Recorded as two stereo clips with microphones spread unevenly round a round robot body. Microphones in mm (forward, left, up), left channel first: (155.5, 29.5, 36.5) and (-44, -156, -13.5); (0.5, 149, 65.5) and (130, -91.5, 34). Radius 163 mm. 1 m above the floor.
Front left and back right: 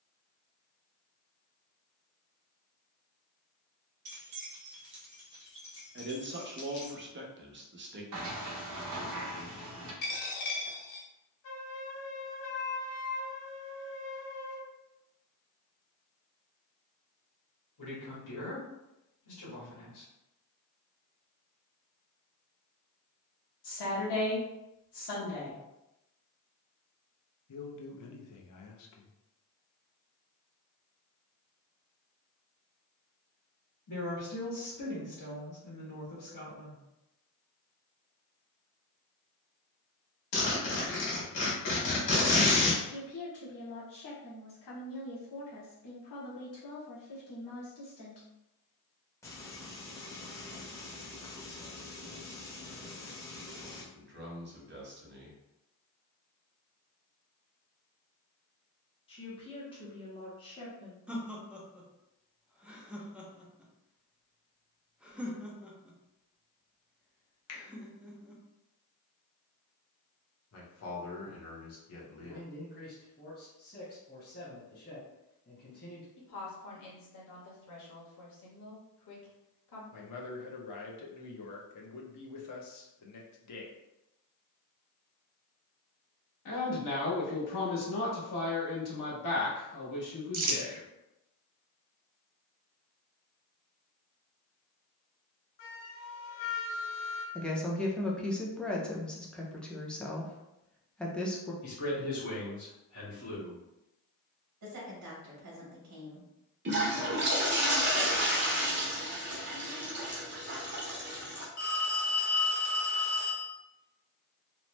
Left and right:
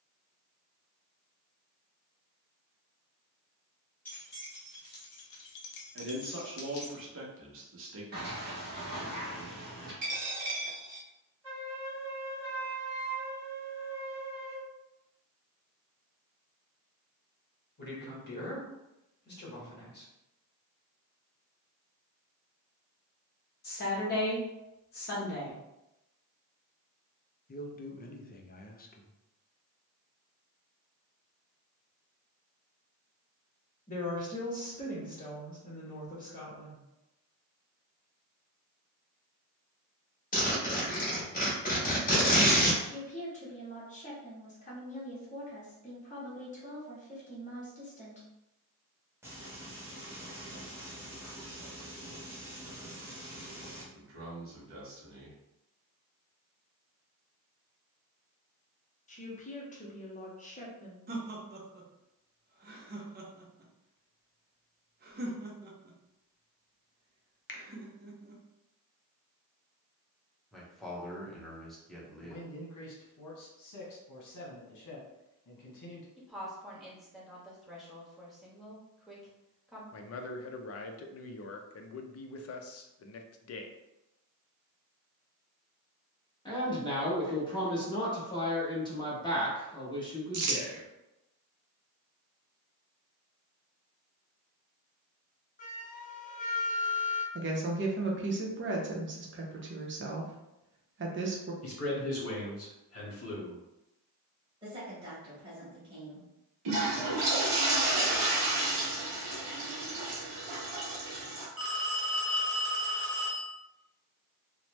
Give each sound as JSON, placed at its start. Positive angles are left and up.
{"t": 4.0, "sound": "keys jangling", "azimuth_deg": -155, "distance_m": 1.0}
{"t": 6.0, "sound": "a man speaking", "azimuth_deg": -100, "distance_m": 0.8}
{"t": 8.1, "sound": "a sliding door", "azimuth_deg": -120, "distance_m": 0.8}
{"t": 10.0, "sound": "a dropped coin", "azimuth_deg": 0, "distance_m": 1.0}
{"t": 11.4, "sound": "a flute", "azimuth_deg": 35, "distance_m": 1.6}
{"t": 17.8, "sound": "a man speaking", "azimuth_deg": 65, "distance_m": 1.5}
{"t": 23.6, "sound": "a woman speaking", "azimuth_deg": 65, "distance_m": 1.3}
{"t": 27.5, "sound": "a man speaking", "azimuth_deg": 60, "distance_m": 0.6}
{"t": 33.9, "sound": "a woman speaking", "azimuth_deg": 60, "distance_m": 1.4}
{"t": 40.3, "sound": "a zipper", "azimuth_deg": 60, "distance_m": 1.4}
{"t": 42.8, "sound": "a woman speaking", "azimuth_deg": 55, "distance_m": 1.6}
{"t": 49.2, "sound": "frying", "azimuth_deg": 20, "distance_m": 0.7}
{"t": 53.9, "sound": "a man speaking", "azimuth_deg": -95, "distance_m": 1.1}
{"t": 59.1, "sound": "a woman speaking", "azimuth_deg": 110, "distance_m": 0.8}
{"t": 61.1, "sound": "laughter", "azimuth_deg": -65, "distance_m": 0.7}
{"t": 67.5, "sound": "a finger snap", "azimuth_deg": 80, "distance_m": 0.7}
{"t": 70.5, "sound": "a man speaking", "azimuth_deg": 25, "distance_m": 1.1}
{"t": 72.2, "sound": "a man speaking", "azimuth_deg": 105, "distance_m": 1.0}
{"t": 76.2, "sound": "a woman speaking", "azimuth_deg": 25, "distance_m": 1.3}
{"t": 79.9, "sound": "a man speaking", "azimuth_deg": 80, "distance_m": 0.5}
{"t": 86.5, "sound": "a man speaking", "azimuth_deg": 45, "distance_m": 1.5}
{"t": 90.3, "sound": "crumpling", "azimuth_deg": -80, "distance_m": 1.6}
{"t": 95.6, "sound": "a flute", "azimuth_deg": 55, "distance_m": 0.6}
{"t": 97.3, "sound": "a woman speaking", "azimuth_deg": -50, "distance_m": 0.8}
{"t": 101.6, "sound": "a man speaking", "azimuth_deg": 85, "distance_m": 1.5}
{"t": 104.6, "sound": "a woman speaking", "azimuth_deg": -140, "distance_m": 1.0}
{"t": 106.7, "sound": "a toilet flushing", "azimuth_deg": -85, "distance_m": 1.0}
{"t": 111.6, "sound": "a phone ringing", "azimuth_deg": 25, "distance_m": 1.8}